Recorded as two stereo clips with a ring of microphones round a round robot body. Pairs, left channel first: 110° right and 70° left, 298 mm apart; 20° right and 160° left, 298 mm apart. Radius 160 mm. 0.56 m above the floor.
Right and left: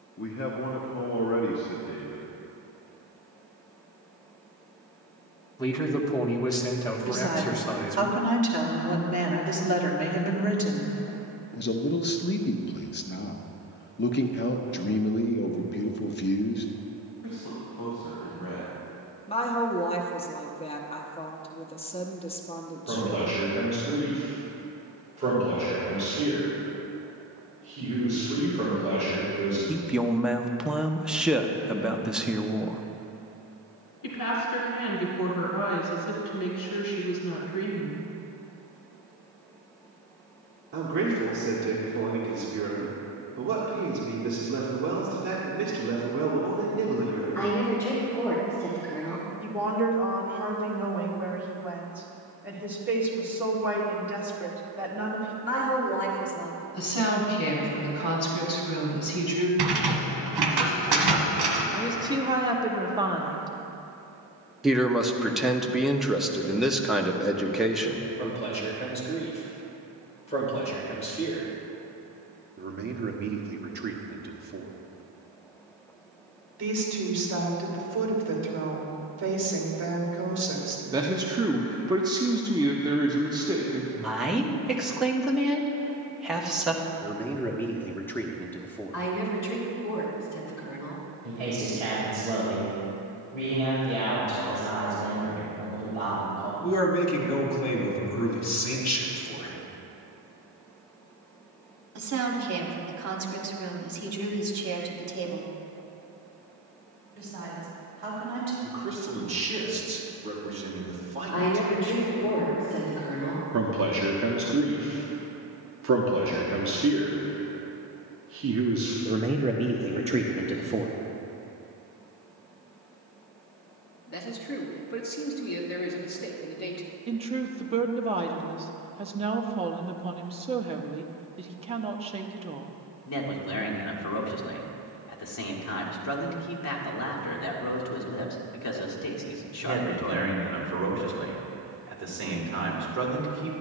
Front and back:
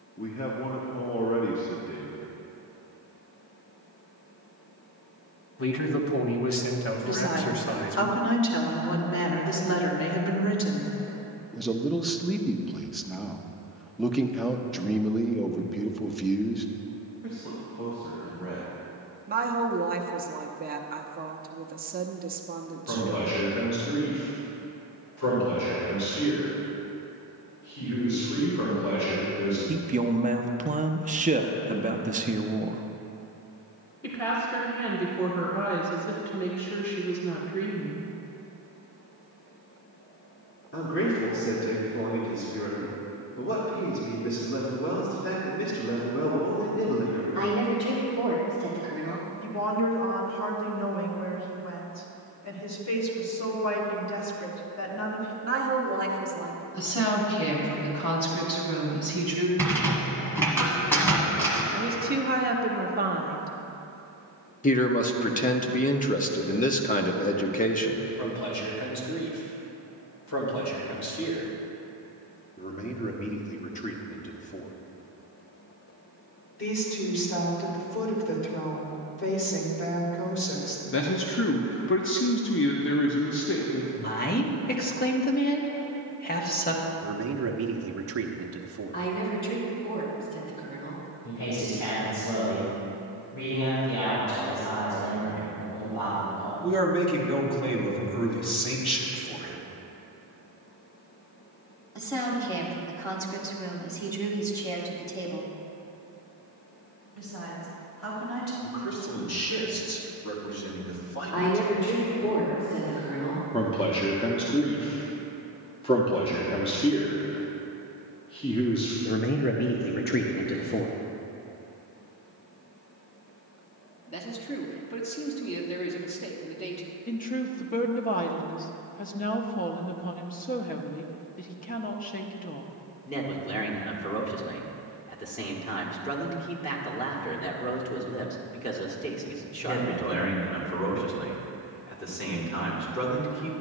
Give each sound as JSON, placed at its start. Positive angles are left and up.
{"t": 0.2, "sound": "a man speaking", "azimuth_deg": -75, "distance_m": 0.8}
{"t": 5.6, "sound": "a man speaking", "azimuth_deg": -40, "distance_m": 1.2}
{"t": 7.0, "sound": "a woman speaking", "azimuth_deg": 10, "distance_m": 1.7}
{"t": 11.5, "sound": "a man speaking", "azimuth_deg": -115, "distance_m": 0.7}
{"t": 17.2, "sound": "a man speaking", "azimuth_deg": -75, "distance_m": 2.5}
{"t": 19.3, "sound": "a woman speaking", "azimuth_deg": -170, "distance_m": 0.8}
{"t": 22.9, "sound": "a man speaking", "azimuth_deg": 0, "distance_m": 3.0}
{"t": 29.7, "sound": "a man speaking", "azimuth_deg": 150, "distance_m": 0.6}
{"t": 34.0, "sound": "a woman speaking", "azimuth_deg": -95, "distance_m": 2.0}
{"t": 40.7, "sound": "a man speaking", "azimuth_deg": 20, "distance_m": 1.8}
{"t": 47.4, "sound": "a woman speaking", "azimuth_deg": -35, "distance_m": 1.9}
{"t": 49.4, "sound": "a woman speaking", "azimuth_deg": -15, "distance_m": 1.8}
{"t": 55.4, "sound": "a woman speaking", "azimuth_deg": -160, "distance_m": 1.4}
{"t": 56.7, "sound": "a woman speaking", "azimuth_deg": -75, "distance_m": 3.5}
{"t": 59.6, "sound": "a rattle", "azimuth_deg": 60, "distance_m": 1.3}
{"t": 61.7, "sound": "a woman speaking", "azimuth_deg": 135, "distance_m": 0.9}
{"t": 64.6, "sound": "a man speaking", "azimuth_deg": -20, "distance_m": 0.7}
{"t": 68.2, "sound": "a man speaking", "azimuth_deg": -45, "distance_m": 2.5}
{"t": 72.6, "sound": "a man speaking", "azimuth_deg": 30, "distance_m": 1.1}
{"t": 76.6, "sound": "a woman speaking", "azimuth_deg": 25, "distance_m": 2.5}
{"t": 80.9, "sound": "a man speaking", "azimuth_deg": -5, "distance_m": 0.7}
{"t": 83.9, "sound": "a woman speaking", "azimuth_deg": -20, "distance_m": 1.1}
{"t": 87.0, "sound": "a man speaking", "azimuth_deg": 165, "distance_m": 0.8}
{"t": 88.9, "sound": "a woman speaking", "azimuth_deg": -80, "distance_m": 3.0}
{"t": 91.2, "sound": "a man speaking", "azimuth_deg": 5, "distance_m": 2.5}
{"t": 96.6, "sound": "a man speaking", "azimuth_deg": -95, "distance_m": 2.0}
{"t": 102.0, "sound": "a woman speaking", "azimuth_deg": 55, "distance_m": 1.7}
{"t": 107.2, "sound": "a woman speaking", "azimuth_deg": 15, "distance_m": 2.5}
{"t": 108.6, "sound": "a man speaking", "azimuth_deg": 5, "distance_m": 2.0}
{"t": 111.3, "sound": "a woman speaking", "azimuth_deg": -70, "distance_m": 2.0}
{"t": 113.5, "sound": "a man speaking", "azimuth_deg": 45, "distance_m": 0.9}
{"t": 119.0, "sound": "a man speaking", "azimuth_deg": 10, "distance_m": 0.7}
{"t": 124.1, "sound": "a man speaking", "azimuth_deg": -80, "distance_m": 1.4}
{"t": 127.1, "sound": "a woman speaking", "azimuth_deg": 15, "distance_m": 0.8}
{"t": 133.1, "sound": "a man speaking", "azimuth_deg": -85, "distance_m": 1.4}
{"t": 139.6, "sound": "a man speaking", "azimuth_deg": 20, "distance_m": 2.5}